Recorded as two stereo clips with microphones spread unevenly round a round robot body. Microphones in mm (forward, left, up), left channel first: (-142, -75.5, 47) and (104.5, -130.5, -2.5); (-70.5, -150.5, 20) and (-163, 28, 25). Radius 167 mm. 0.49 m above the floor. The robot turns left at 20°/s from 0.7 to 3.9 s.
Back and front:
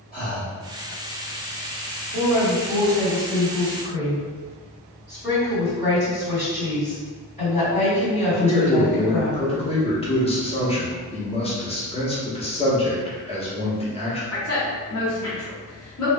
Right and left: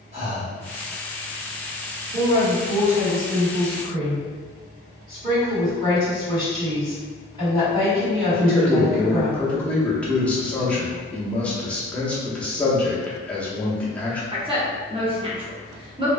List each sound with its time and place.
0.1 s breathing: 125° left, 1.1 m
2.1 s a woman speaking: 90° left, 1.6 m; by 9.3 s 55° left, 1.6 m
8.3 s a man speaking: 135° right, 0.8 m
14.3 s a woman speaking: 170° left, 0.8 m